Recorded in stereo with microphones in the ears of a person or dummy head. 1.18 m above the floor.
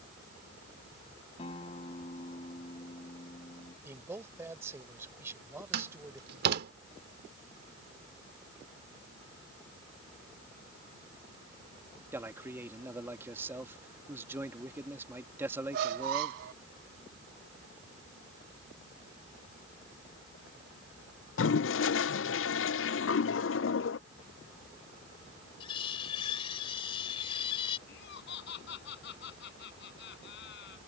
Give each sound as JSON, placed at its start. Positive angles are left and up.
{"t": 1.4, "sound": "a guitar", "side_deg": 35}
{"t": 3.9, "sound": "a man speaking", "side_deg": -15}
{"t": 5.7, "sound": "a door slam", "side_deg": -60}
{"t": 12.1, "sound": "a man speaking", "side_deg": -15}
{"t": 15.7, "sound": "a squeak", "side_deg": -60}
{"t": 21.4, "sound": "a toilet flushing", "side_deg": 65}
{"t": 25.6, "sound": "cutlery clinking", "side_deg": 30}
{"t": 27.9, "sound": "laughter", "side_deg": 65}